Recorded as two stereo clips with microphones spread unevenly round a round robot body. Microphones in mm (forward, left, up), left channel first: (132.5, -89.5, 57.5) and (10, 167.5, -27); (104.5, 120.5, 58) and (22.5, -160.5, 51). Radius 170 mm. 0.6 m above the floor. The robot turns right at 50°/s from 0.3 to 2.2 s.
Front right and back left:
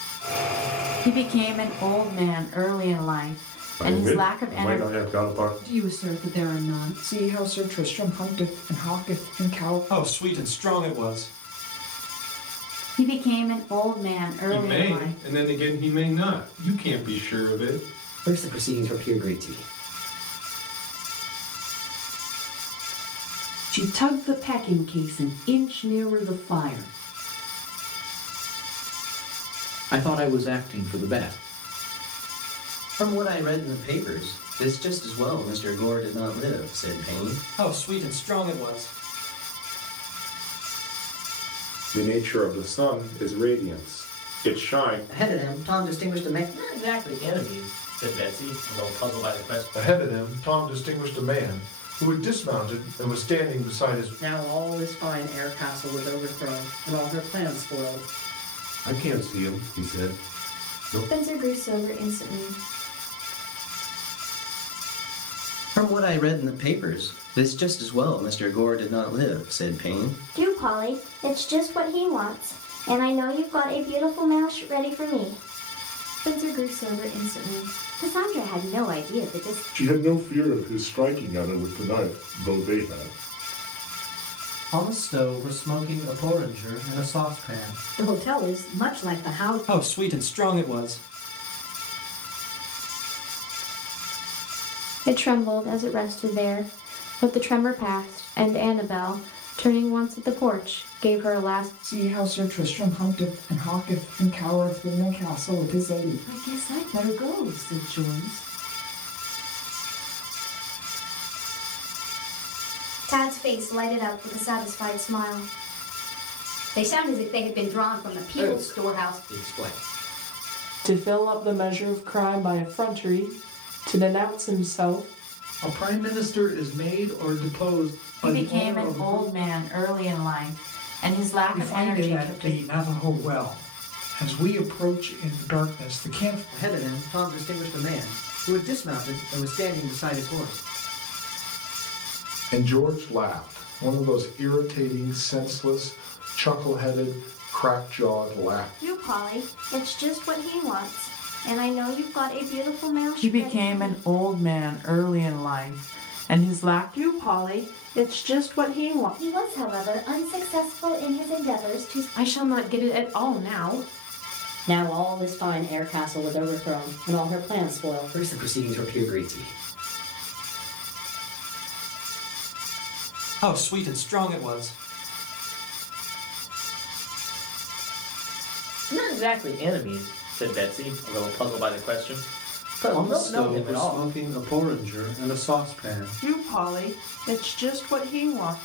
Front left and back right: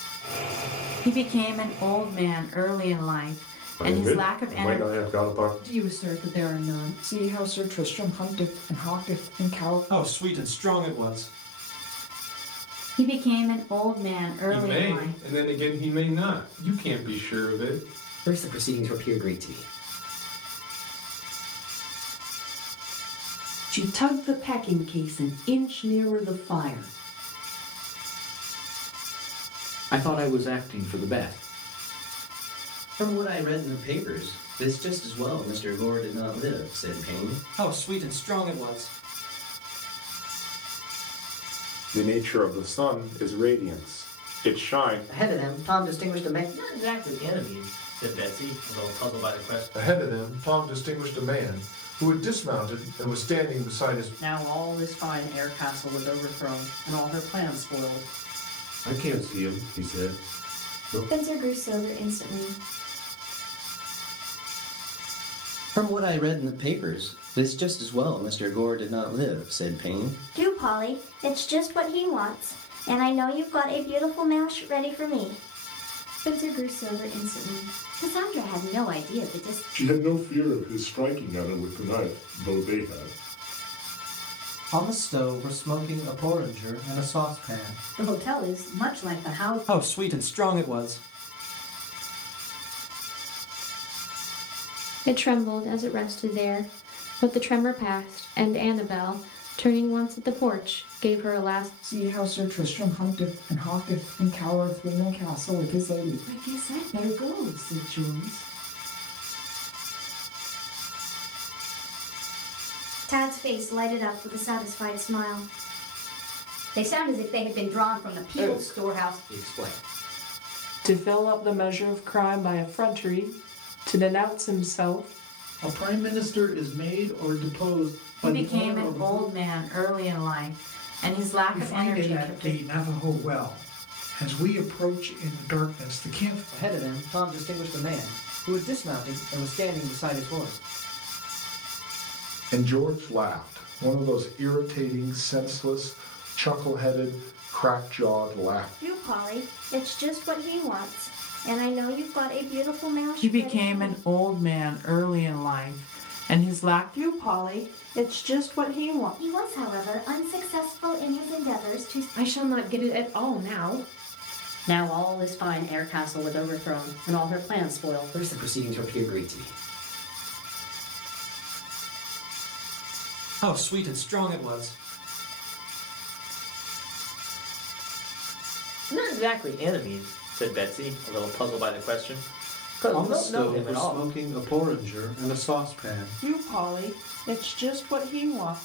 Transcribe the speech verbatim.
He became an old man early in life, and his lack of energy. Do you assert that there are none? See how Sir Tristram hunteth and hawketh and coweth. How sweet and strong it was. He became an old man early in life. He may, and then again he may not. You can't be sure of it. First, the proceedings appear great to me. She tugged the packing case an inch nearer the fire. I thought I was acting for the best. From what I read in the papers, it's just as well Mister Gore did not live, said Payne. How sweet and strong it was. The nature of the sun is radiance. Its shine. Ahead of them, Tom distinguished a man. Not exactly enemies, said Betsy, a little puzzled by the question. Ahead of them, Tom distinguished a man who had dismounted and was standing beside his... Now all this fine air castle was overthrown, and all her plans spoiled. I can't see him, he said. Nope. Spencer grew sober instantly. From what I read in the papers, it's just as well Mister Gore did not live, said Payne. Do, Polly. It's just what he wants. And I know you've got a beautiful mash ready for me. Spencer grew sober instantly. Cassandra had no idea that this... She had no fear of his striking at her with the knife, though they had. On the stove were smoking a porringer and a saucepan. The hotel is much like the house. How sweet and strong it was. It trembled as it rested there, but the tremor passed, and Annabelle, turning once at the porch, gave her a last... See how Sir Tristram hunteth and hawketh and cowereth in the castle with his lady. I guess I'd better go, said Joyce. Tad's face lighted up with a satisfied smile. They sound as if they had been drawn from the People's oh. storehouse, he explained. To fill up the measure of crime by effrontery, to denounce himself. A prime minister is made or deposed. He became an old man early in life, and his lack of energy kept the Navajo well. As we approach in the darkness, the camp ahead of them, Tom distinguished a man who had dismounted and was standing beside his horse. And George laughed, one of those irritating, senseless, chuckle-headed, crack-jawed laughs. You, Polly, it's just what he wants. And I know you've got a beautiful mash. He became an old man early in life, and his lack... You, Polly, it's just what he wants. He was, however, unsuccessful in his endeavors to... I shall not get it at all now. Now all this fine air castle was overthrown, and all her plans spoiled. First, the proceedings were pure great to me. How sweet and strong it was. Not exactly enemies, said Betsy, a little puzzled by the question. On the stove were smoking a porringer and a saucepan. You, Polly, it's just what he wants.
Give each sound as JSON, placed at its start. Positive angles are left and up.
{"t": 1.1, "sound": "a woman speaking", "azimuth_deg": -25, "distance_m": 0.8}
{"t": 3.8, "sound": "a man speaking", "azimuth_deg": 135, "distance_m": 0.8}
{"t": 5.6, "sound": "a woman speaking", "azimuth_deg": 125, "distance_m": 0.7}
{"t": 7.0, "sound": "a woman speaking", "azimuth_deg": 5, "distance_m": 1.0}
{"t": 9.9, "sound": "a man speaking", "azimuth_deg": -80, "distance_m": 1.0}
{"t": 13.0, "sound": "a woman speaking", "azimuth_deg": -145, "distance_m": 0.6}
{"t": 14.5, "sound": "a man speaking", "azimuth_deg": -40, "distance_m": 1.5}
{"t": 18.3, "sound": "a man speaking", "azimuth_deg": 105, "distance_m": 0.7}
{"t": 23.7, "sound": "a woman speaking", "azimuth_deg": -20, "distance_m": 1.0}
{"t": 29.9, "sound": "a man speaking", "azimuth_deg": 150, "distance_m": 0.7}
{"t": 33.0, "sound": "a man speaking", "azimuth_deg": -55, "distance_m": 1.4}
{"t": 37.6, "sound": "a man speaking", "azimuth_deg": -130, "distance_m": 0.8}
{"t": 41.9, "sound": "a man speaking", "azimuth_deg": -20, "distance_m": 1.3}
{"t": 45.1, "sound": "a man speaking", "azimuth_deg": -10, "distance_m": 1.5}
{"t": 46.5, "sound": "a man speaking", "azimuth_deg": -10, "distance_m": 1.8}
{"t": 49.8, "sound": "a man speaking", "azimuth_deg": -155, "distance_m": 1.1}
{"t": 54.2, "sound": "a woman speaking", "azimuth_deg": 90, "distance_m": 1.0}
{"t": 58.9, "sound": "a man speaking", "azimuth_deg": -65, "distance_m": 1.7}
{"t": 61.1, "sound": "a woman speaking", "azimuth_deg": -140, "distance_m": 0.9}
{"t": 65.8, "sound": "a man speaking", "azimuth_deg": -45, "distance_m": 0.6}
{"t": 70.3, "sound": "a woman speaking", "azimuth_deg": 85, "distance_m": 0.8}
{"t": 76.2, "sound": "a woman speaking", "azimuth_deg": 50, "distance_m": 0.9}
{"t": 78.0, "sound": "a woman speaking", "azimuth_deg": 65, "distance_m": 0.7}
{"t": 79.8, "sound": "a man speaking", "azimuth_deg": 90, "distance_m": 1.3}
{"t": 84.7, "sound": "a man speaking", "azimuth_deg": 180, "distance_m": 1.1}
{"t": 88.0, "sound": "a woman speaking", "azimuth_deg": -20, "distance_m": 1.7}
{"t": 89.7, "sound": "a man speaking", "azimuth_deg": 0, "distance_m": 0.6}
{"t": 95.1, "sound": "a woman speaking", "azimuth_deg": 35, "distance_m": 0.6}
{"t": 101.8, "sound": "a woman speaking", "azimuth_deg": 0, "distance_m": 1.9}
{"t": 106.3, "sound": "a woman speaking", "azimuth_deg": -100, "distance_m": 1.3}
{"t": 113.1, "sound": "a woman speaking", "azimuth_deg": -60, "distance_m": 1.3}
{"t": 116.8, "sound": "a woman speaking", "azimuth_deg": -100, "distance_m": 0.9}
{"t": 118.4, "sound": "a man speaking", "azimuth_deg": 180, "distance_m": 0.8}
{"t": 120.8, "sound": "a woman speaking", "azimuth_deg": 105, "distance_m": 0.6}
{"t": 125.6, "sound": "a man speaking", "azimuth_deg": -60, "distance_m": 1.4}
{"t": 128.2, "sound": "a woman speaking", "azimuth_deg": -65, "distance_m": 1.4}
{"t": 131.5, "sound": "a man speaking", "azimuth_deg": 15, "distance_m": 1.3}
{"t": 136.5, "sound": "a man speaking", "azimuth_deg": -85, "distance_m": 0.8}
{"t": 142.5, "sound": "a man speaking", "azimuth_deg": -105, "distance_m": 0.8}
{"t": 148.8, "sound": "a woman speaking", "azimuth_deg": -85, "distance_m": 0.6}
{"t": 153.2, "sound": "a woman speaking", "azimuth_deg": 45, "distance_m": 0.6}
{"t": 156.9, "sound": "a woman speaking", "azimuth_deg": 0, "distance_m": 1.2}
{"t": 159.2, "sound": "a woman speaking", "azimuth_deg": 80, "distance_m": 1.5}
{"t": 162.2, "sound": "a woman speaking", "azimuth_deg": -65, "distance_m": 0.7}
{"t": 164.7, "sound": "a woman speaking", "azimuth_deg": 75, "distance_m": 0.8}
{"t": 168.1, "sound": "a man speaking", "azimuth_deg": -95, "distance_m": 1.0}
{"t": 173.4, "sound": "a man speaking", "azimuth_deg": -80, "distance_m": 0.7}
{"t": 178.9, "sound": "a man speaking", "azimuth_deg": 160, "distance_m": 0.7}
{"t": 182.9, "sound": "a man speaking", "azimuth_deg": 160, "distance_m": 0.6}
{"t": 186.2, "sound": "a woman speaking", "azimuth_deg": -50, "distance_m": 0.6}